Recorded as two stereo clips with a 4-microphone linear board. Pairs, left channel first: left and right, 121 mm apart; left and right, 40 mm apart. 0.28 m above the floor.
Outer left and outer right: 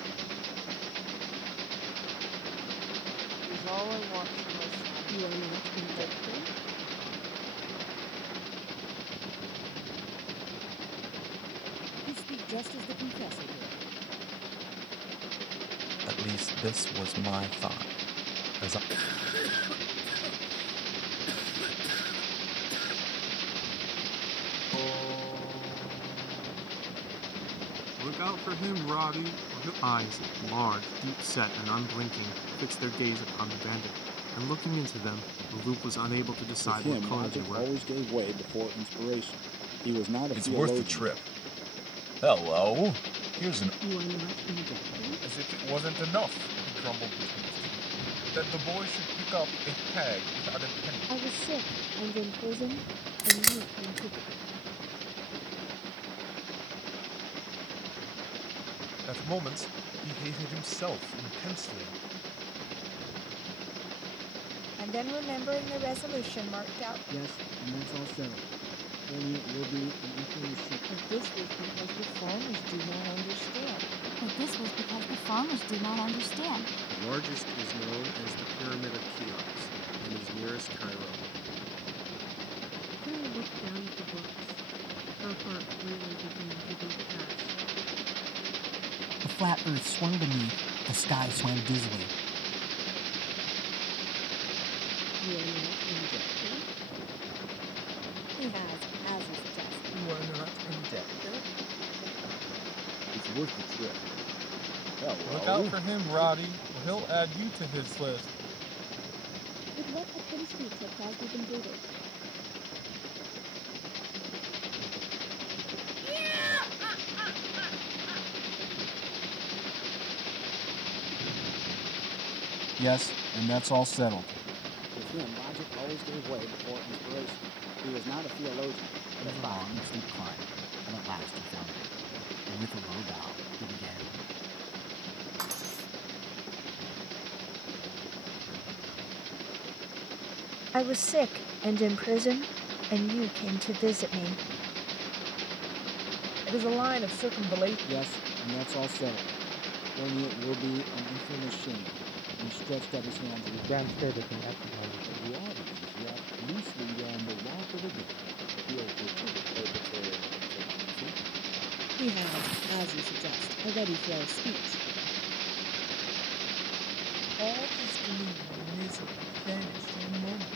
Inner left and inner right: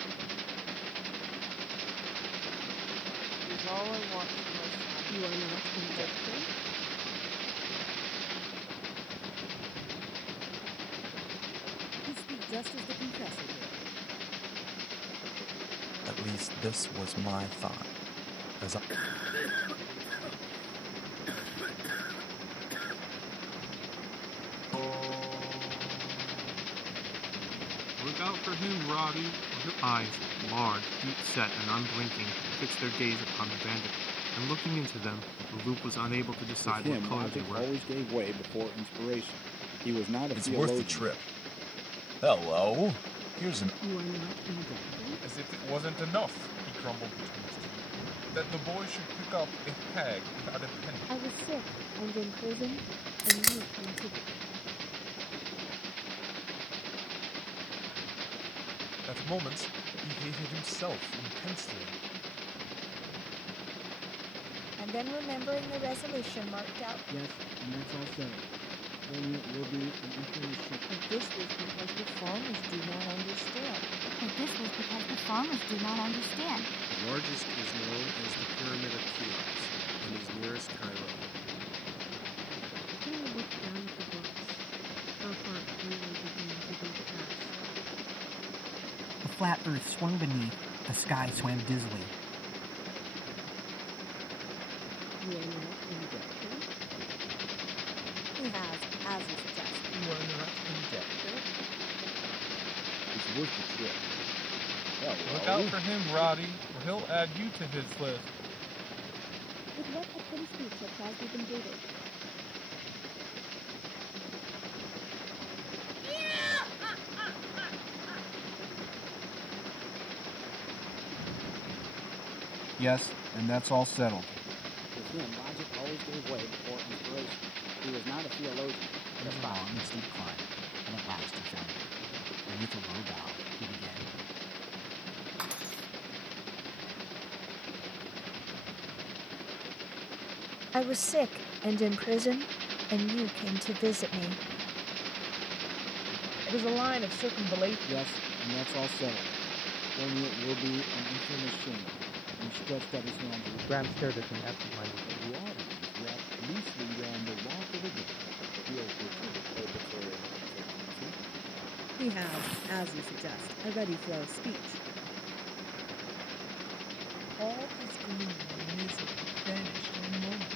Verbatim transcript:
Is all I want from my son. You are not infected. You speak just as the confessor did. At least this was my thought. As I... Look out for him, Robbie. Her eyes, large, deep-set, and unblinking, fixed their gaze upon the bandit, and looking into them, Luke was unable to decide what color they were. Always gave way before inspiration. He was not a It's theologian. Worth the trip. Hello. Here's an... You are not infected? As if it wasn't enough, he grumbled between his teeth, that the boy should pick up a hag without a penny. I was sick, and in prison, and you came to it. At moments, he hated himself intensely. And then remembering the resolution marked out. Yes, and that's all said. Then it will be an inspiration. But this was because the farmers do not understand. But this was because the farmers do not understand. The largest is known as the Pyramid of Cheops, and is nearest Cairo. Can I look down at the books? Her heart really began to beat fast. The flat earth swung beneath, the sky swam dizzily. You are not indebted? He has, as is just. You are not indebted? It's worth the trip. Hello. Look out for him, Roddy, or he'll add you to his list. With what Upton Street have caused with invaders? Yes, and that's all settled. With him, logic always gave way before inspiration. He was not a theologian. It was a long and steep climb, and at last he found it. And with a low bow, he began. I was sick and in prison, and you came to visit me. It is a line of circumvallation. Yes, and that's all settled. Then it will be an infamous sin. And stretched out his hands and Graham stared at him absentmindedly. The audience wrapped loosely around the lock of the gate. He has, as you suggest, a ready flow of speech. All his gloom and misery vanished in a moment.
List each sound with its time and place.
3.5 s a woman speaking: 35° right (ahead or behind)
5.1 s a woman speaking: 80° left
12.1 s a woman speaking: 60° left (ahead or behind)
16.1 s a man speaking: 5° right (ahead or behind)
18.9 s a cough: 40° left (ahead or behind)
24.7 s a guitar: 70° left (ahead or behind)
28.0 s a man speaking: 25° right (ahead or behind)
29.8 s a man speaking: 35° left (ahead or behind)
36.6 s a man speaking: 45° right (ahead or behind)
40.3 s a man speaking: 5° left (ahead or behind)
43.8 s a woman speaking: 25° left (ahead or behind)
45.2 s a man speaking: 15° right (ahead or behind)
51.1 s a woman speaking: 35° right (ahead or behind)
53.2 s a crack: centre (ahead or behind)
59.1 s a man speaking: 5° right (ahead or behind)
64.8 s a woman speaking: 5° left (ahead or behind)
67.1 s a man speaking: 25° left (ahead or behind)
70.9 s a woman speaking: 70° left (ahead or behind)
74.2 s a woman speaking: 35° left (ahead or behind)
76.9 s a man speaking: 5° left (ahead or behind)
83.0 s a woman speaking: centre (ahead or behind)
89.2 s a man speaking: 45° right (ahead or behind)
95.2 s a woman speaking: 30° right (ahead or behind)
98.4 s a woman speaking: 75° left (ahead or behind)
99.9 s a woman speaking: 20° right (ahead or behind)
103.1 s a man speaking: centre (ahead or behind)
105.3 s a man speaking: 35° right (ahead or behind)
109.8 s a woman speaking: 50° right (ahead or behind)
116.0 s laughter: 15° right (ahead or behind)
122.8 s a man speaking: 40° left (ahead or behind)
125.0 s a man speaking: 30° right (ahead or behind)
129.2 s a man speaking: 15° right (ahead or behind)
135.4 s cutlery clinking: 30° right (ahead or behind)
140.7 s a woman speaking: 10° right (ahead or behind)
146.5 s a woman speaking: 20° right (ahead or behind)
147.9 s a man speaking: 50° left (ahead or behind)
153.7 s a man speaking: 80° left
155.1 s a man speaking: 45° left (ahead or behind)
159.6 s tearing paper: centre (ahead or behind)
162.0 s a woman speaking: 60° right (ahead or behind)
167.4 s a woman speaking: 30° right (ahead or behind)